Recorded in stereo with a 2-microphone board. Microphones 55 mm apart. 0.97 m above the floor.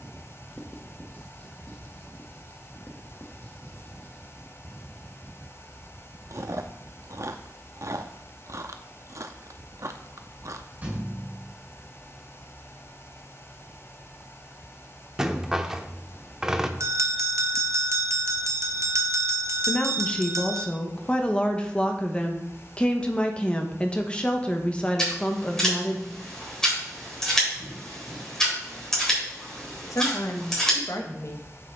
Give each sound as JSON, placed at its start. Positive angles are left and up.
{"t": 0.6, "sound": "writing", "side_deg": 30, "distance_m": 1.3}
{"t": 6.3, "sound": "chewing", "side_deg": -60, "distance_m": 0.6}
{"t": 10.8, "sound": "a thud", "side_deg": -25, "distance_m": 4.5}
{"t": 15.2, "sound": "a rattle", "side_deg": -10, "distance_m": 0.6}
{"t": 16.8, "sound": "a bell", "side_deg": -55, "distance_m": 0.6}
{"t": 19.7, "sound": "a woman speaking", "side_deg": 20, "distance_m": 1.1}
{"t": 25.0, "sound": "scissors", "side_deg": 10, "distance_m": 4.0}
{"t": 29.9, "sound": "a woman speaking", "side_deg": 60, "distance_m": 1.1}